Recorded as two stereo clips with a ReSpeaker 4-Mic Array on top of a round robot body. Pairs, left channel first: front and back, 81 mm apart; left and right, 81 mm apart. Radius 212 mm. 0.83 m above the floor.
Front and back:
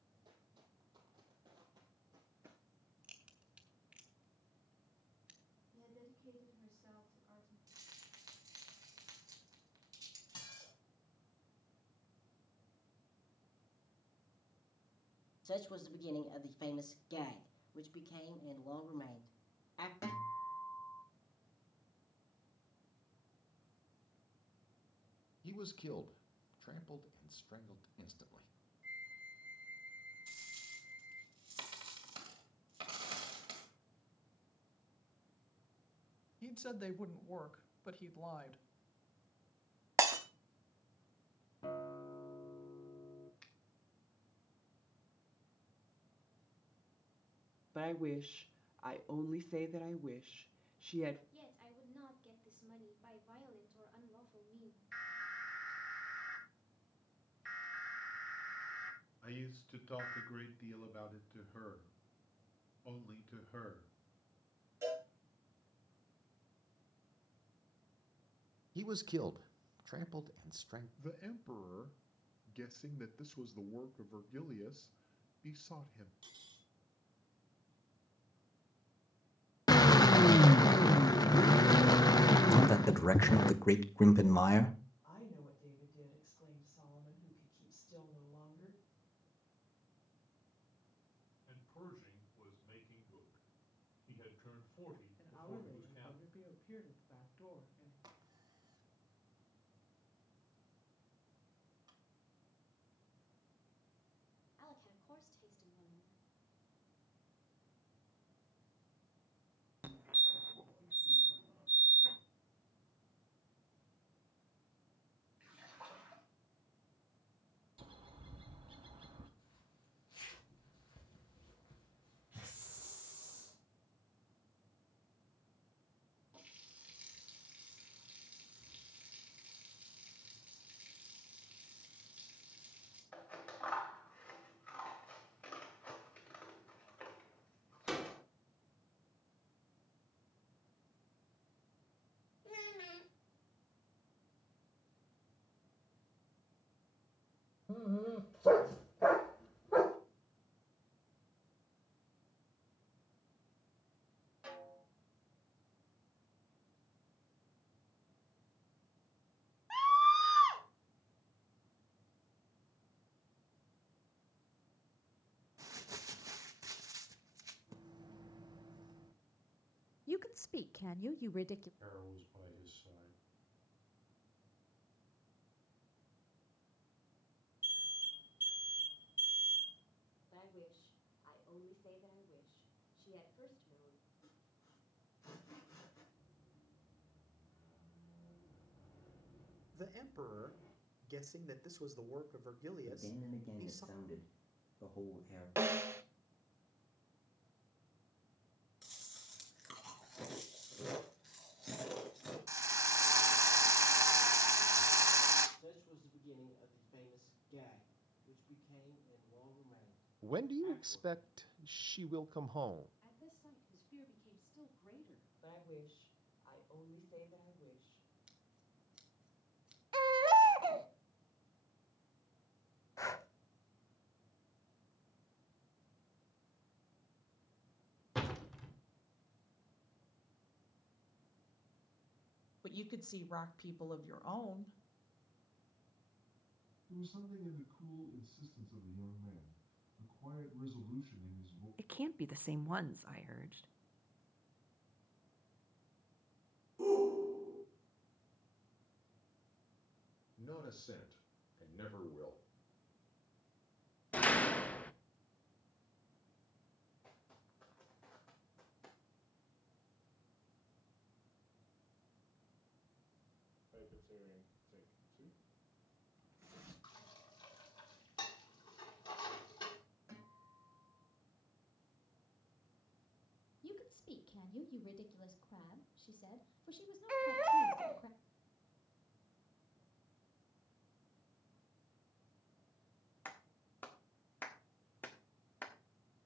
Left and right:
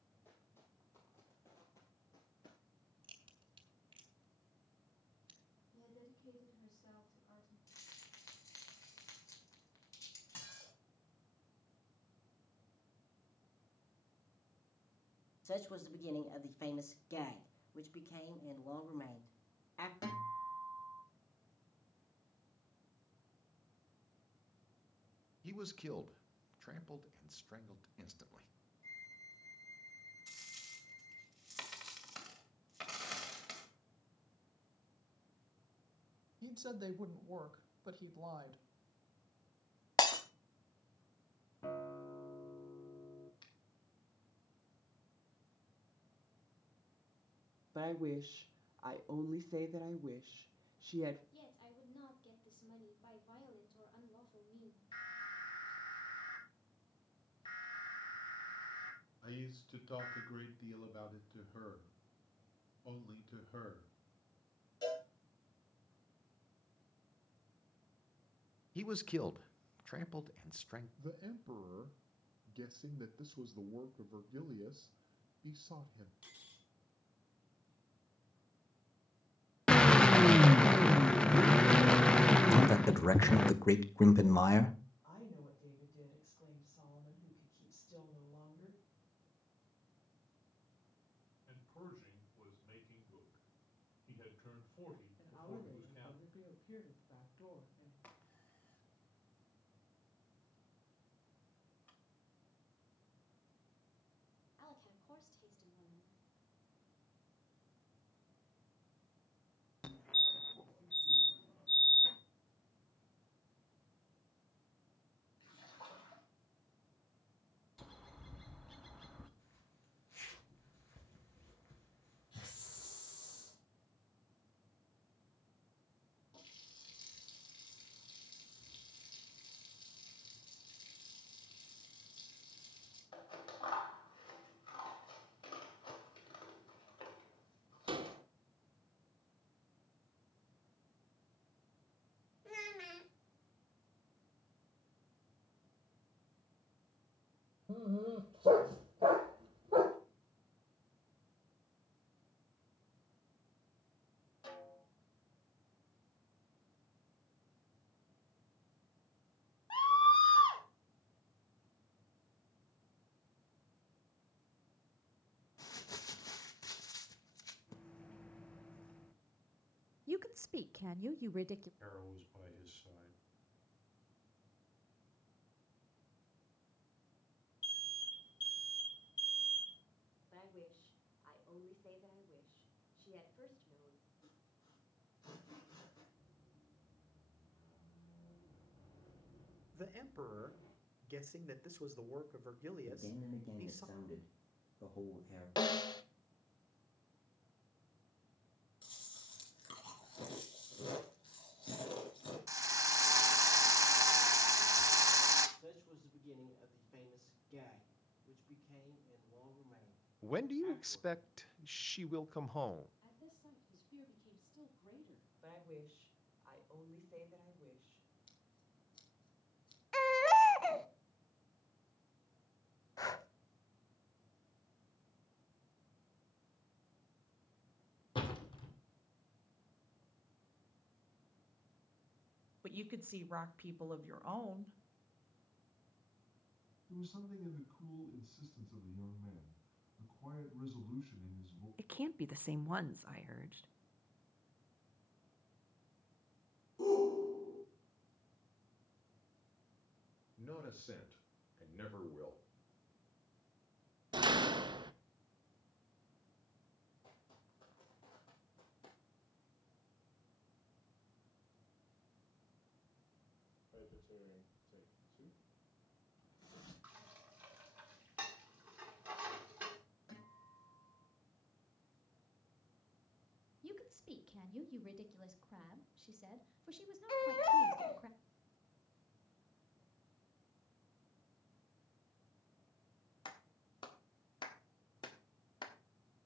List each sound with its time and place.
0.2 s footsteps: 155° left, 2.5 m; by 2.6 s 115° left, 1.0 m
3.0 s a crack: 105° right, 0.9 m
5.7 s a woman speaking: 115° left, 7.5 m
7.7 s keys jangling: 140° left, 2.5 m
10.3 s dishes clattering: 25° left, 5 m
15.4 s a man speaking: 35° left, 1.8 m
20.0 s a guitar: 50° left, 6 m
25.4 s a man speaking: 5° right, 1.3 m
28.8 s a flute: 115° left, 1.2 m
30.3 s a dropped coin: straight behind, 1.7 m
36.4 s a woman speaking: 75° right, 1.4 m
40.0 s breaking glass: 130° left, 0.8 m
41.6 s a guitar: 35° left, 1.0 m
43.4 s a finger snap: 75° left, 2 m
47.8 s a woman speaking: 105° right, 1.1 m
51.3 s a woman speaking: 105° left, 3.5 m
54.9 s an alarm: 85° left, 4.5 m
59.2 s a man speaking: 70° left, 2.0 m
64.8 s a cowbell: 120° left, 6.5 m
68.8 s a man speaking: 165° left, 1.0 m
71.0 s a man speaking: 80° right, 0.8 m
76.2 s cutlery clinking: 165° right, 1.8 m
79.7 s a drill: 15° left, 0.9 m
82.5 s a man speaking: 45° left, 1.7 m
85.0 s a woman speaking: 35° left, 5.5 m
91.5 s a man speaking: 35° left, 5.5 m
95.2 s a woman speaking: 60° left, 2 m
98.0 s a crack: 155° left, 2 m
104.6 s a woman speaking: 45° left, 3.5 m
109.8 s a fire alarm: 155° left, 1.6 m
115.4 s a splash: 105° left, 4.5 m
117.8 s a bird: straight behind, 0.6 m
119.4 s a zipper: 30° left, 3 m
122.3 s a hiss: 110° left, 6 m
126.3 s a running tap: 105° left, 2.5 m
133.1 s scissors: 75° left, 2 m
137.9 s a door slam: 95° right, 0.9 m
142.4 s a child speaking: straight ahead, 2 m
147.7 s a dog barking: 75° right, 0.6 m
154.4 s a snare drum: 105° left, 6 m
159.7 s a scream: 85° left, 3 m
165.6 s crumpling: 135° left, 1.0 m
167.7 s a microwave: 165° left, 0.8 m
170.1 s a woman speaking: 45° right, 0.7 m
171.8 s a man speaking: 175° right, 4 m
177.6 s an alarm: 120° left, 8 m
180.3 s a woman speaking: 20° left, 4 m
184.2 s sawing: 50° left, 4 m
186.1 s a squeak: 50° left, 7 m
189.7 s a man speaking: 145° right, 1.6 m
192.9 s a man speaking: 50° left, 2.5 m
195.6 s a snare drum: 120° left, 0.7 m
198.8 s chewing: 90° left, 3.5 m
202.5 s a drill: 135° right, 1.7 m
205.6 s a man speaking: 10° left, 3.5 m
210.2 s a man speaking: straight behind, 0.6 m
213.0 s a woman speaking: 60° left, 7 m
215.4 s a woman speaking: 10° right, 4.5 m
218.3 s scissors: 100° left, 2 m
219.9 s a baby crying: 175° left, 1.0 m
223.0 s breathing: 50° left, 0.6 m
228.2 s a door slam: 85° left, 2.5 m
232.6 s a woman speaking: 25° right, 1.4 m
236.9 s a man speaking: straight behind, 6 m
241.8 s a woman speaking: 135° right, 0.8 m
246.8 s a shout: 125° left, 2 m
250.4 s a man speaking: 25° left, 2 m
254.1 s a door slam: 70° right, 0.7 m
257.0 s footsteps: 75° left, 3.5 m; by 259.0 s 85° left, 2.5 m
263.7 s tearing paper: 120° left, 7.5 m
266.8 s dishes clattering: 20° right, 2 m
270.1 s a guitar: 125° left, 8 m
273.6 s a woman speaking: 10° right, 1.9 m
277.1 s a baby crying: 105° left, 0.7 m
283.2 s a clap: 70° left, 1.7 m